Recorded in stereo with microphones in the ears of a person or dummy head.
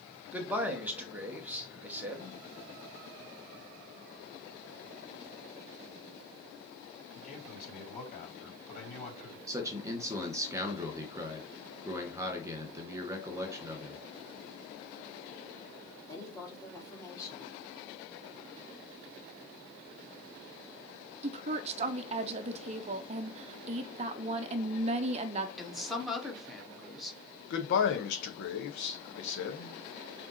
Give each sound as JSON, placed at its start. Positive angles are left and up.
{"t": 0.3, "sound": "a man speaking", "side_deg": -5, "distance_m": 0.8}
{"t": 7.1, "sound": "a man speaking", "side_deg": 40, "distance_m": 4.0}
{"t": 9.5, "sound": "a man speaking", "side_deg": -15, "distance_m": 1.8}
{"t": 16.1, "sound": "a woman speaking", "side_deg": 20, "distance_m": 3.0}
{"t": 21.2, "sound": "a woman speaking", "side_deg": -35, "distance_m": 0.6}
{"t": 25.6, "sound": "a woman speaking", "side_deg": 0, "distance_m": 1.3}
{"t": 27.5, "sound": "a man speaking", "side_deg": 70, "distance_m": 1.5}